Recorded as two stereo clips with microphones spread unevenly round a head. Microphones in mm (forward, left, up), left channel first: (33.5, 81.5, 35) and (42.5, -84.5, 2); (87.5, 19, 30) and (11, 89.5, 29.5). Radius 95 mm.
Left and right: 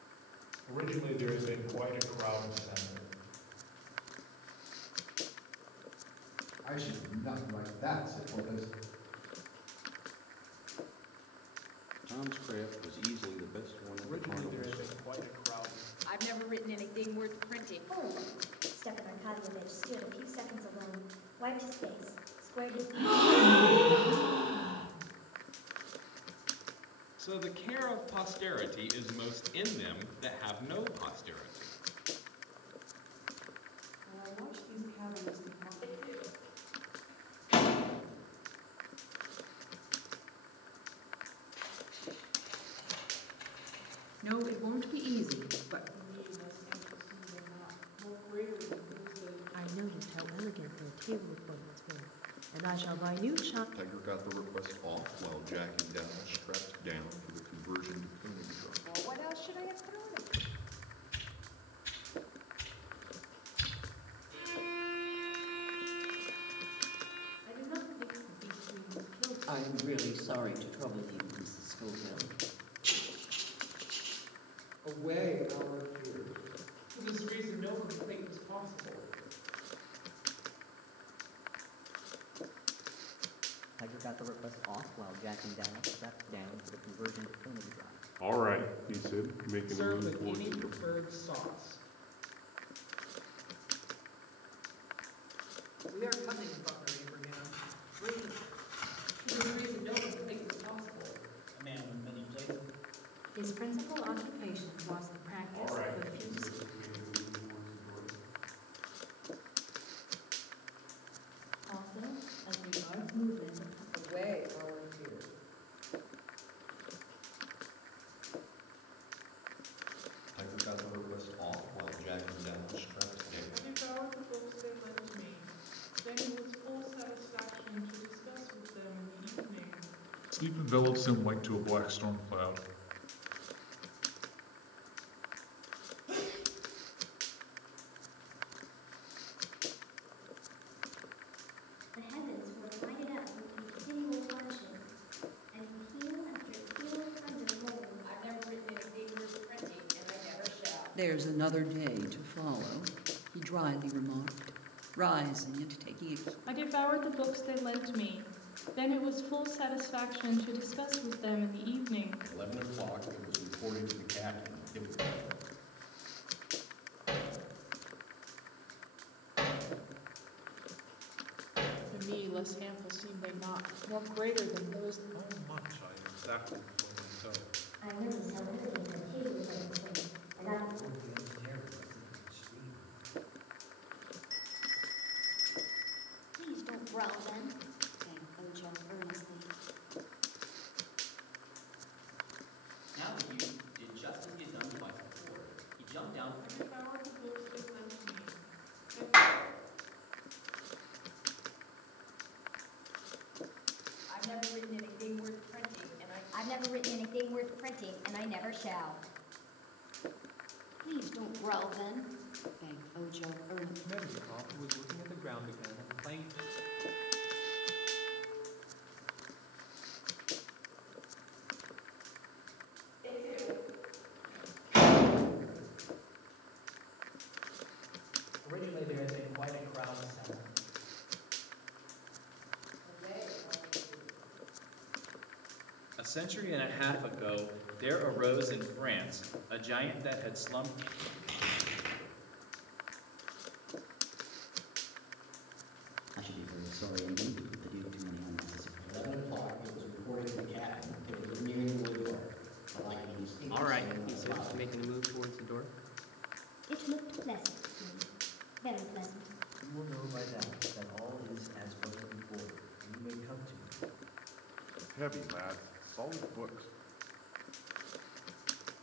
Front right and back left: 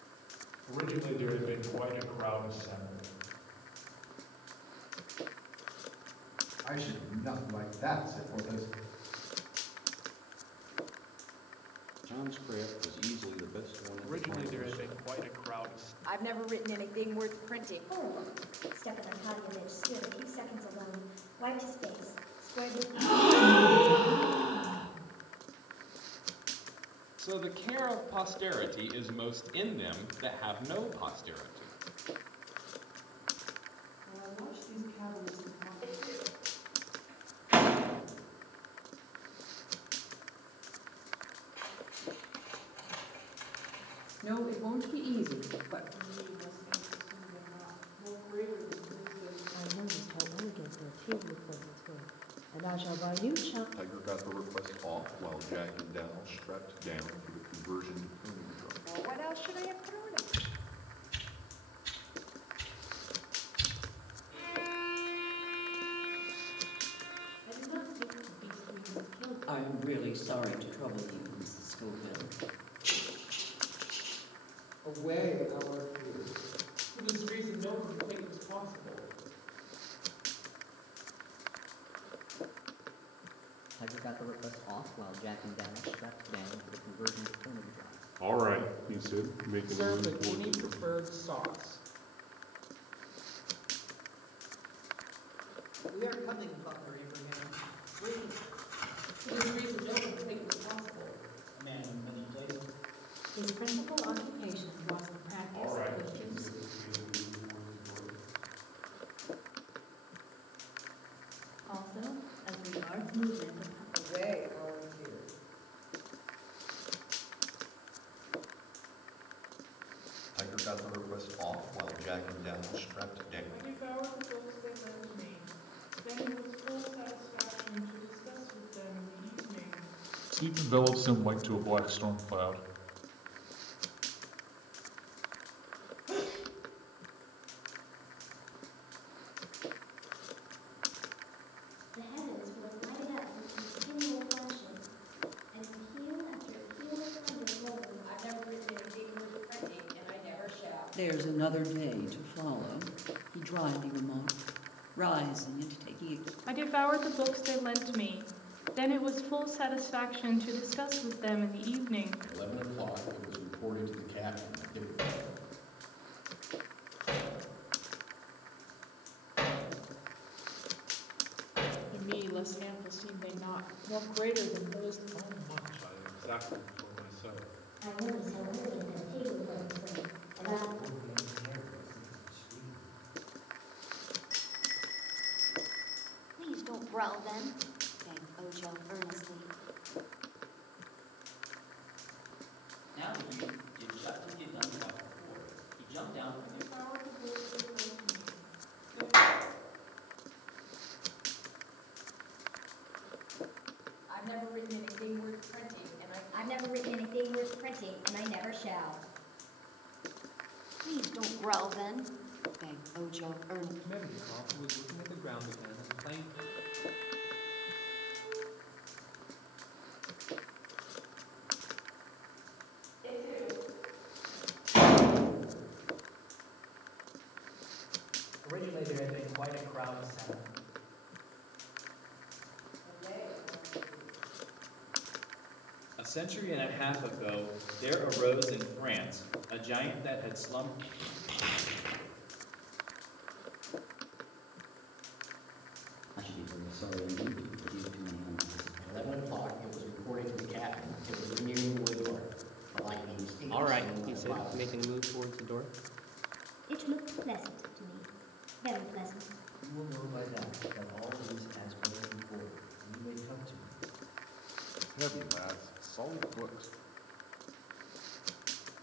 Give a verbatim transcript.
Originally, there had been quite a crowd assembled. I should do nothing like that, said Porthos. John's craft was easily the best one. Originally, there had been quite a crowd. I've never written anything worth printing. Oh, Stepan Arkadyevich stood a few seconds alone, wiped his face, squared his So the care of posterity is most in them that have no posterity. When I watch these cabinets and No, it won't be easy, but we must answer something not more greater than this. I know just how elegant their tablecloths were, and I shall buy new china. Tiger got the request off while Jack and Dal strapped down for the conversion to cleaning truck. Well, what else should I have thrown him? I do not think the beastly has killed him. I'm really sorry to trouble you, Missus Scoville. Away, our peers. For this reason, no complaint was possible. Tiger got the request off while Jack and Dal strapped down for the conversion to Koenig Drive. All right, he said, making a move towards any preferred sauce. We are coming, Father Abraham. Wait. For this reason, no complaint was possible. A man with many places. His principal occupation was the practice All right, of profuse... He said, making a move towards the door. Also, as regards movement of... Away, our fears. Tiger got the request off while Jack and Dal strapped down. I devoured the books they lent me. Then it was full satisfaction to discuss with them in the evening. Sleep envelops him like to a black storm cloud. The heavens were lighted up with continual flashes, and peal after peal of thunder rolled. I've never written anything worth printing, and I never shall. There's another day to follow, he dryly remarked, rising and taking a key. I devoured the books they lent me. Then it was full satisfaction to discuss with them in the evening. At eleven o'clock, it was reported to the captain that it... To me, less ample seem they not, nor greater than those... How much I exacted for myself. I noticed how elegant their tablecloths were, and I... I hope you haven't scared her by sitting on the street. Please don't growl then, begged Ojo earnestly. Now the youth did just as he had done twice before. He jumped down. I devoured the books they lent me. Then... I've never written anything worth printing, and I... I've never written anything worth printing, and I never shall. Please don't growl then, begged Ojo earnestly. Smerdyakov, who was looking at the ground again and playing... Originally, there had been quite a crowd assembled. Away, our fears. A century and a half ago, there arose in France a giant that had slumped... I should be very sorry indeed to put the Duke to any unnecessary... At eleven o'clock, it was reported to the captain that we were nearing the wood yard. The light being distinctly... All right, he said, making a move towards the door. It looked pleasant to me. Very pleasant. You will know by that that all is as was before, and you may come to him. It's heavy, lads. Solid books.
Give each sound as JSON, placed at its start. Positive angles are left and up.
{"t": 0.7, "sound": "a man speaking", "azimuth_deg": -45, "distance_m": 3.0}
{"t": 6.6, "sound": "a man speaking", "azimuth_deg": 25, "distance_m": 2.5}
{"t": 12.1, "sound": "a man speaking", "azimuth_deg": 180, "distance_m": 0.5}
{"t": 14.0, "sound": "a man speaking", "azimuth_deg": 50, "distance_m": 0.8}
{"t": 16.1, "sound": "a woman speaking", "azimuth_deg": 75, "distance_m": 0.8}
{"t": 17.9, "sound": "a woman speaking", "azimuth_deg": -25, "distance_m": 2.5}
{"t": 22.9, "sound": "a gasp", "azimuth_deg": -85, "distance_m": 2.5}
{"t": 27.2, "sound": "a man speaking", "azimuth_deg": 95, "distance_m": 0.9}
{"t": 34.1, "sound": "a woman speaking", "azimuth_deg": -35, "distance_m": 3.5}
{"t": 35.8, "sound": "a door slam", "azimuth_deg": 75, "distance_m": 0.6}
{"t": 41.5, "sound": "scissors", "azimuth_deg": 25, "distance_m": 4.0}
{"t": 44.2, "sound": "a woman speaking", "azimuth_deg": -115, "distance_m": 1.0}
{"t": 45.9, "sound": "a woman speaking", "azimuth_deg": -150, "distance_m": 1.8}
{"t": 49.5, "sound": "a woman speaking", "azimuth_deg": -80, "distance_m": 0.5}
{"t": 53.8, "sound": "a man speaking", "azimuth_deg": -125, "distance_m": 0.6}
{"t": 58.9, "sound": "a woman speaking", "azimuth_deg": 30, "distance_m": 1.4}
{"t": 60.3, "sound": "a whoosh", "azimuth_deg": -170, "distance_m": 1.3}
{"t": 64.3, "sound": "a violin", "azimuth_deg": -120, "distance_m": 5.5}
{"t": 67.5, "sound": "a woman speaking", "azimuth_deg": -25, "distance_m": 5.0}
{"t": 69.5, "sound": "a woman speaking", "azimuth_deg": -25, "distance_m": 1.4}
{"t": 72.8, "sound": "writing", "azimuth_deg": -75, "distance_m": 1.6}
{"t": 74.8, "sound": "a woman speaking", "azimuth_deg": -40, "distance_m": 2.0}
{"t": 77.0, "sound": "a woman speaking", "azimuth_deg": -55, "distance_m": 4.0}
{"t": 83.8, "sound": "a man speaking", "azimuth_deg": -10, "distance_m": 0.6}
{"t": 88.2, "sound": "a man speaking", "azimuth_deg": 145, "distance_m": 0.5}
{"t": 89.7, "sound": "a woman speaking", "azimuth_deg": 75, "distance_m": 0.8}
{"t": 95.9, "sound": "a man speaking", "azimuth_deg": -10, "distance_m": 2.5}
{"t": 97.3, "sound": "scissors", "azimuth_deg": 20, "distance_m": 3.0}
{"t": 99.2, "sound": "a woman speaking", "azimuth_deg": -35, "distance_m": 5.5}
{"t": 101.5, "sound": "a man speaking", "azimuth_deg": 0, "distance_m": 3.5}
{"t": 103.4, "sound": "a woman speaking", "azimuth_deg": -10, "distance_m": 2.0}
{"t": 105.5, "sound": "a man speaking", "azimuth_deg": -85, "distance_m": 4.5}
{"t": 111.7, "sound": "a woman speaking", "azimuth_deg": 30, "distance_m": 1.3}
{"t": 113.9, "sound": "a woman speaking", "azimuth_deg": -130, "distance_m": 1.9}
{"t": 120.3, "sound": "a man speaking", "azimuth_deg": 45, "distance_m": 3.0}
{"t": 123.5, "sound": "a woman speaking", "azimuth_deg": -95, "distance_m": 1.8}
{"t": 130.3, "sound": "a man speaking", "azimuth_deg": 100, "distance_m": 0.7}
{"t": 136.1, "sound": "a sneeze", "azimuth_deg": -135, "distance_m": 0.7}
{"t": 141.9, "sound": "a woman speaking", "azimuth_deg": -15, "distance_m": 5.5}
{"t": 148.0, "sound": "a woman speaking", "azimuth_deg": -60, "distance_m": 3.5}
{"t": 150.9, "sound": "a woman speaking", "azimuth_deg": -60, "distance_m": 0.6}
{"t": 156.5, "sound": "a woman speaking", "azimuth_deg": 35, "distance_m": 1.1}
{"t": 162.2, "sound": "a man speaking", "azimuth_deg": -5, "distance_m": 2.5}
{"t": 165.0, "sound": "hammering", "azimuth_deg": -30, "distance_m": 1.3}
{"t": 171.9, "sound": "a woman speaking", "azimuth_deg": -25, "distance_m": 1.1}
{"t": 175.1, "sound": "a man speaking", "azimuth_deg": -75, "distance_m": 1.1}
{"t": 177.8, "sound": "a woman speaking", "azimuth_deg": -120, "distance_m": 3.0}
{"t": 180.7, "sound": "a man speaking", "azimuth_deg": -110, "distance_m": 3.0}
{"t": 184.3, "sound": "a bell", "azimuth_deg": -20, "distance_m": 1.7}
{"t": 186.4, "sound": "a woman speaking", "azimuth_deg": 55, "distance_m": 1.2}
{"t": 192.9, "sound": "a man speaking", "azimuth_deg": -75, "distance_m": 3.0}
{"t": 196.4, "sound": "a woman speaking", "azimuth_deg": 0, "distance_m": 4.0}
{"t": 199.1, "sound": "a clap", "azimuth_deg": -5, "distance_m": 1.8}
{"t": 204.1, "sound": "a woman speaking", "azimuth_deg": 10, "distance_m": 3.0}
{"t": 206.3, "sound": "a woman speaking", "azimuth_deg": 175, "distance_m": 1.0}
{"t": 210.8, "sound": "a woman speaking", "azimuth_deg": 55, "distance_m": 1.0}
{"t": 213.8, "sound": "a man speaking", "azimuth_deg": 0, "distance_m": 0.8}
{"t": 216.3, "sound": "a violin", "azimuth_deg": -45, "distance_m": 1.0}
{"t": 223.0, "sound": "a door slam", "azimuth_deg": -70, "distance_m": 5.0}
{"t": 228.4, "sound": "a man speaking", "azimuth_deg": 20, "distance_m": 4.5}
{"t": 232.8, "sound": "a woman speaking", "azimuth_deg": -70, "distance_m": 4.0}
{"t": 236.0, "sound": "a man speaking", "azimuth_deg": -80, "distance_m": 1.1}
{"t": 240.8, "sound": "a crack", "azimuth_deg": -115, "distance_m": 4.5}
{"t": 246.2, "sound": "a man speaking", "azimuth_deg": -90, "distance_m": 0.8}
{"t": 248.8, "sound": "a man speaking", "azimuth_deg": 35, "distance_m": 4.0}
{"t": 253.5, "sound": "a man speaking", "azimuth_deg": 110, "distance_m": 0.5}
{"t": 256.7, "sound": "a woman speaking", "azimuth_deg": 145, "distance_m": 0.8}
{"t": 259.6, "sound": "a man speaking", "azimuth_deg": -15, "distance_m": 2.0}
{"t": 264.8, "sound": "a man speaking", "azimuth_deg": -5, "distance_m": 0.8}